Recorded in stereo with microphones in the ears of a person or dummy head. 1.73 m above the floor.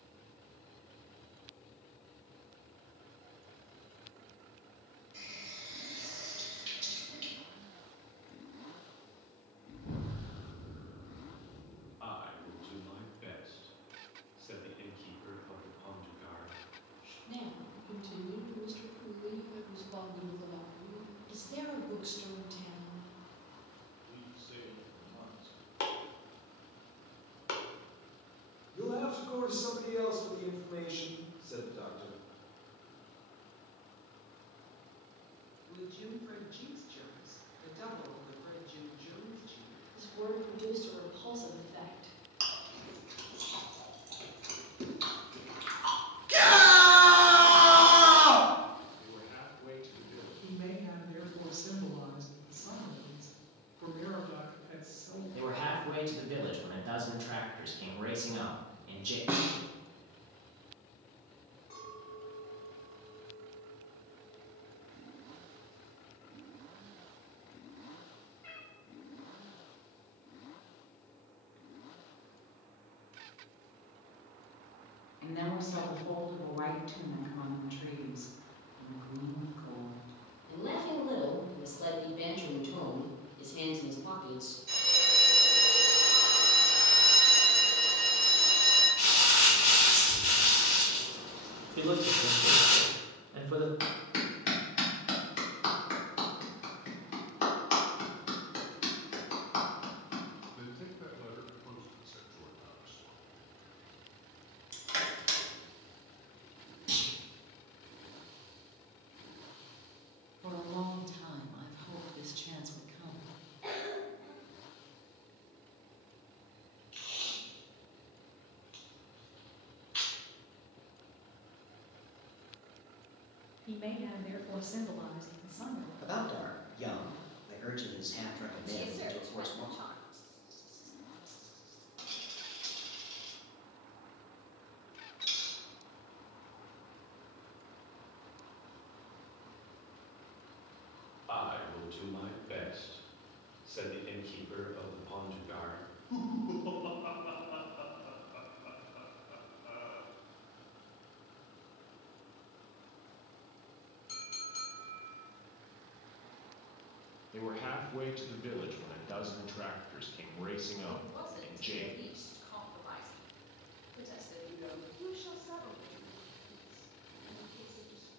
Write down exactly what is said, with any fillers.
"I will do my best," said the innkeeper of the Pomme de Garde. "Now," continued Mister Cooley, responding politely, "is there a bookstore in town?" "Please say it at once." "You'll have to go to somebody else for the information," said the doctor. With June Fred Jinks Jones, the double of the Fred June Jones gene, this word produced a repulsive effect. They were halfway to the building. He may have therefore symbolized, in some ways, for Merodach had so... They were halfway to the village when a dozen tractors came racing up, and J... And then we saw the fold of a white tunic among the trees, and the gleam of gold. And laughing a little, in a slightly bantering tone, his hands in his pockets... He looked at Mister and for the... "Then take that letter and post it," said Jordan suavely. For a long time, I've hoped this chance would come. He may have therefore symbolized, in some way... About dark, Young, by urging his half-drunken men yes, into a correspondence... "I will do my best," said the innkeeper of the Pomme de Garde. They were halfway to the village when a dozen tractors came racing up, it wasn't and Jane... the least compromising," protested Ludo. "Who shall settle between the parties in the case of dispute?"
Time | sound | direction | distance
5.1 | a running tap | 25° right (ahead or behind) | 1.6 m
9.7 | an explosion | 35° left (ahead or behind) | 0.9 m
12.0 | a man speaking | 10° left (ahead or behind) | 1.1 m
17.3 | a woman speaking | 30° right (ahead or behind) | 1.7 m
24.1 | a man speaking | 40° right (ahead or behind) | 0.9 m
25.8 | chopping | 60° left (ahead or behind) | 0.6 m
28.7 | a man speaking | 15° left (ahead or behind) | 1.8 m
35.7 | a woman speaking | 20° left (ahead or behind) | 1.8 m
39.9 | a woman speaking | 40° right (ahead or behind) | 1.4 m
42.4 | chewing | 55° right (ahead or behind) | 1.5 m
46.3 | a scream | centre (ahead or behind) | 0.7 m
49.0 | a man speaking | 55° left (ahead or behind) | 1.0 m
50.4 | a woman speaking | 55° right (ahead or behind) | 0.8 m
55.3 | a man speaking | 65° right (ahead or behind) | 0.6 m
59.3 | a snare drum | 5° right (ahead or behind) | 0.7 m
61.7 | a clink | 45° left (ahead or behind) | 1.3 m
68.4 | a cat meowing | 15° left (ahead or behind) | 1.5 m
75.2 | a woman speaking | 70° left (ahead or behind) | 1.2 m
80.5 | a woman speaking | 50° left (ahead or behind) | 1.4 m
84.7 | a bell | 45° right (ahead or behind) | 0.8 m
89.0 | crumpling | 50° left (ahead or behind) | 1.0 m
91.8 | a man speaking | 85° right | 0.6 m
93.8 | a clap | 50° left (ahead or behind) | 0.8 m
100.5 | a man speaking | 5° left (ahead or behind) | 0.6 m
104.7 | crushing | 10° right (ahead or behind) | 1.3 m
106.9 | a clunk | 45° right (ahead or behind) | 1.5 m
110.4 | a woman speaking | 30° right (ahead or behind) | 0.7 m
113.6 | a cough | 5° right (ahead or behind) | 0.6 m
116.9 | tape being pulled | 5° left (ahead or behind) | 0.7 m
123.7 | a woman speaking | 15° left (ahead or behind) | 1.0 m
126.0 | a man speaking | 30° left (ahead or behind) | 0.9 m
128.7 | a woman speaking | 35° right (ahead or behind) | 0.5 m
130.1 | a dropped coin | 20° right (ahead or behind) | 1.3 m
135.2 | a dropped coin | 30° right (ahead or behind) | 1.8 m
141.3 | a man speaking | 15° left (ahead or behind) | 1.9 m
146.1 | laughter | 50° left (ahead or behind) | 0.6 m
154.1 | a clink | 50° left (ahead or behind) | 0.9 m
157.3 | a man speaking | 15° left (ahead or behind) | 0.6 m
160.9 | a woman speaking | 70° left (ahead or behind) | 1.0 m
165.0 | a woman speaking | 10° right (ahead or behind) | 0.5 m